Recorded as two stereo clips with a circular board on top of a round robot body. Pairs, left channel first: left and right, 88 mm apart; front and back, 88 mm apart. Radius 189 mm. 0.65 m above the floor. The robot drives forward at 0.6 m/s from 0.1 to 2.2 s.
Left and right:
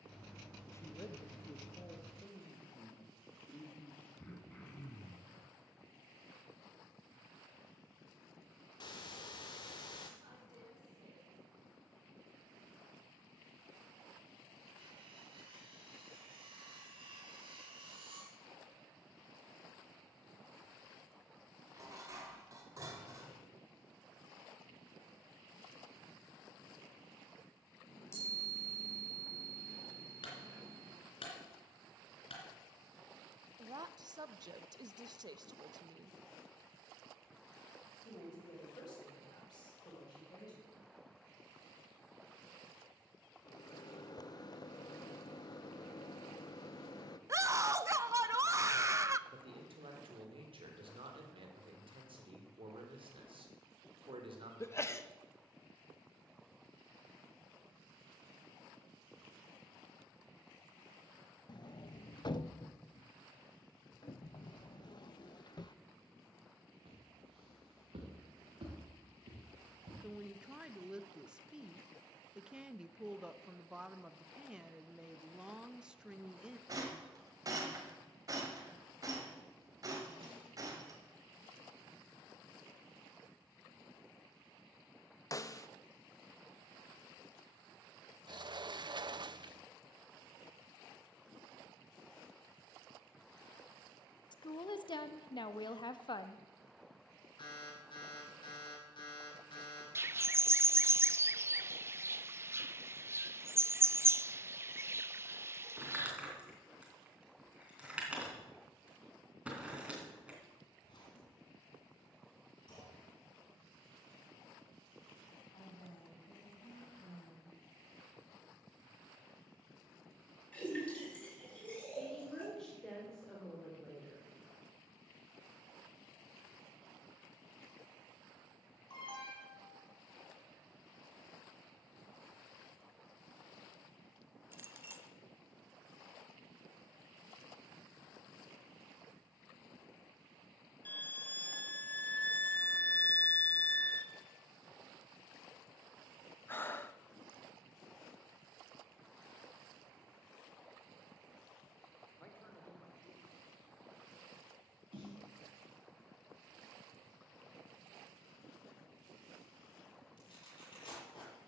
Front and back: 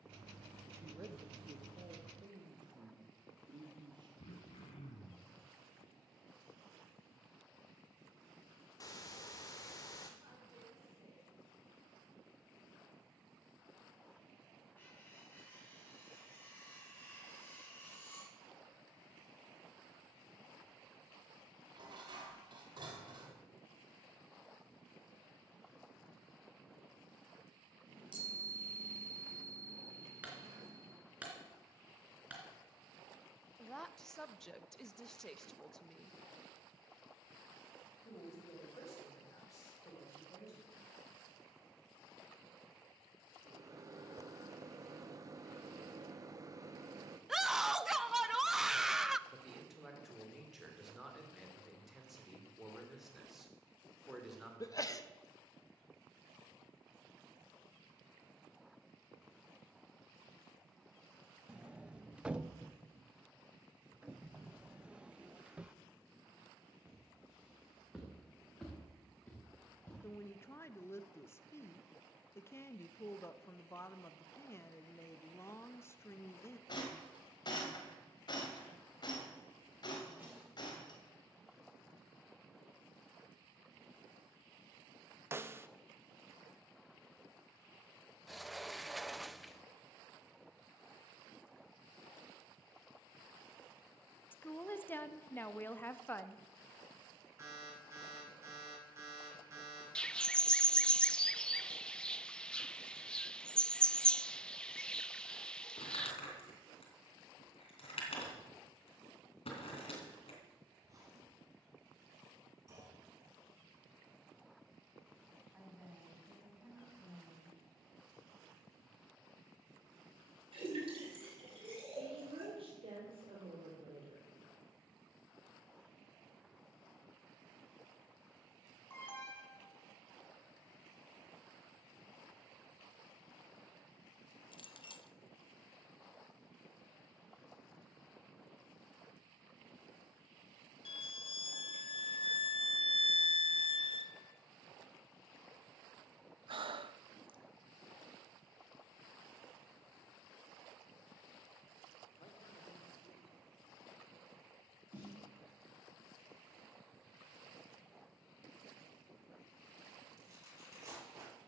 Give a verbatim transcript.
If you read this, you'll fall prone to believe. That subject is distasteful to me. You want to hear the first one, perhaps, the one she inherited. Oh, God! Ah! But the intellectual nature does not admit of intensity or remissness, for it is not... So when he tried to lift his feet, the candy pulled up from the bottom of the pan and made long, stringy ends. School is done. Now we'll have fun. I beg that I cannot land. They emerged thence a moment later. Quite hard to think on feet.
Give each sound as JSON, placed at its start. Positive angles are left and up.
{"t": 0.7, "sound": "a man speaking", "azimuth_deg": 130, "distance_m": 1.2}
{"t": 4.2, "sound": "throat clearing", "azimuth_deg": 20, "distance_m": 1.8}
{"t": 8.8, "sound": "a hiss", "azimuth_deg": 50, "distance_m": 0.5}
{"t": 10.2, "sound": "a woman speaking", "azimuth_deg": -130, "distance_m": 5.5}
{"t": 14.8, "sound": "cutlery clinking", "azimuth_deg": -70, "distance_m": 3.5}
{"t": 21.7, "sound": "dishes clattering", "azimuth_deg": -145, "distance_m": 2.5}
{"t": 27.9, "sound": "a chime", "azimuth_deg": 150, "distance_m": 6.0}
{"t": 30.2, "sound": "a clunk", "azimuth_deg": 105, "distance_m": 3.0}
{"t": 33.6, "sound": "a woman speaking", "azimuth_deg": -80, "distance_m": 0.8}
{"t": 38.0, "sound": "a woman speaking", "azimuth_deg": 45, "distance_m": 5.0}
{"t": 43.5, "sound": "a microwave", "azimuth_deg": 130, "distance_m": 0.9}
{"t": 47.3, "sound": "a scream", "azimuth_deg": -100, "distance_m": 0.9}
{"t": 49.3, "sound": "a man speaking", "azimuth_deg": -95, "distance_m": 3.0}
{"t": 54.6, "sound": "a sneeze", "azimuth_deg": 40, "distance_m": 1.3}
{"t": 61.5, "sound": "a sliding door", "azimuth_deg": 105, "distance_m": 0.7}
{"t": 66.8, "sound": "footsteps", "azimuth_deg": -110, "distance_m": 4.5}
{"t": 70.0, "sound": "a woman speaking", "azimuth_deg": -20, "distance_m": 1.0}
{"t": 76.7, "sound": "a rattle", "azimuth_deg": -40, "distance_m": 2.5}
{"t": 80.2, "sound": "a snare drum", "azimuth_deg": -110, "distance_m": 5.5}
{"t": 85.3, "sound": "a snare drum", "azimuth_deg": 125, "distance_m": 1.1}
{"t": 88.3, "sound": "a sliding door", "azimuth_deg": -90, "distance_m": 0.6}
{"t": 94.3, "sound": "a woman speaking", "azimuth_deg": 65, "distance_m": 1.0}
{"t": 97.4, "sound": "an alarm", "azimuth_deg": 120, "distance_m": 6.0}
{"t": 100.0, "sound": "a bird", "azimuth_deg": -70, "distance_m": 0.6}
{"t": 105.8, "sound": "crumpling", "azimuth_deg": -10, "distance_m": 3.5}
{"t": 110.8, "sound": "a zipper", "azimuth_deg": 125, "distance_m": 3.5}
{"t": 112.7, "sound": "a clunk", "azimuth_deg": 125, "distance_m": 8.5}
{"t": 115.5, "sound": "a woman speaking", "azimuth_deg": 105, "distance_m": 6.0}
{"t": 120.5, "sound": "a splash", "azimuth_deg": 165, "distance_m": 7.0}
{"t": 122.0, "sound": "a woman speaking", "azimuth_deg": 175, "distance_m": 3.0}
{"t": 128.9, "sound": "an alarm", "azimuth_deg": 65, "distance_m": 3.5}
{"t": 134.5, "sound": "a clink", "azimuth_deg": -25, "distance_m": 0.7}
{"t": 140.8, "sound": "a violin", "azimuth_deg": 20, "distance_m": 0.5}
{"t": 146.5, "sound": "breathing", "azimuth_deg": 155, "distance_m": 0.5}
{"t": 152.1, "sound": "a man speaking", "azimuth_deg": 20, "distance_m": 2.5}
{"t": 154.9, "sound": "a snare drum", "azimuth_deg": -110, "distance_m": 4.5}
{"t": 160.2, "sound": "tearing paper", "azimuth_deg": 125, "distance_m": 7.5}